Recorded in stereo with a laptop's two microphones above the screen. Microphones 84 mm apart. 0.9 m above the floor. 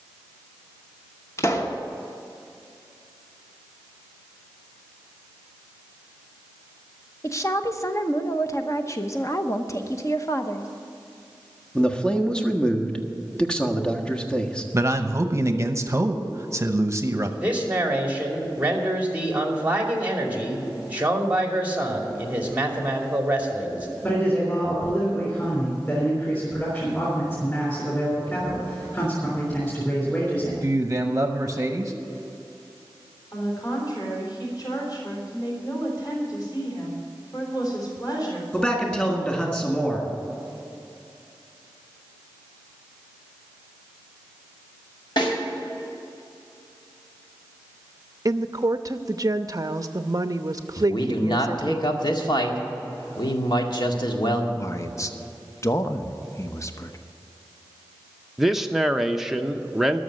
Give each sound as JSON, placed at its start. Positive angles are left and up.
{"t": 1.4, "sound": "a pop", "side_deg": 35, "distance_m": 0.9}
{"t": 7.2, "sound": "a woman speaking", "side_deg": 40, "distance_m": 0.9}
{"t": 11.8, "sound": "a man speaking", "side_deg": 10, "distance_m": 1.5}
{"t": 14.7, "sound": "a man speaking", "side_deg": -35, "distance_m": 0.9}
{"t": 17.4, "sound": "a man speaking", "side_deg": -20, "distance_m": 2.5}
{"t": 24.0, "sound": "a man speaking", "side_deg": 25, "distance_m": 3.5}
{"t": 30.6, "sound": "a man speaking", "side_deg": -25, "distance_m": 0.7}
{"t": 33.3, "sound": "a woman speaking", "side_deg": 50, "distance_m": 3.5}
{"t": 38.5, "sound": "a man speaking", "side_deg": 15, "distance_m": 2.0}
{"t": 45.2, "sound": "a snare drum", "side_deg": 65, "distance_m": 5.0}
{"t": 48.2, "sound": "a woman speaking", "side_deg": -45, "distance_m": 0.7}
{"t": 50.8, "sound": "a man speaking", "side_deg": 65, "distance_m": 1.8}
{"t": 54.6, "sound": "a man speaking", "side_deg": 40, "distance_m": 0.9}
{"t": 58.4, "sound": "a man speaking", "side_deg": -5, "distance_m": 0.8}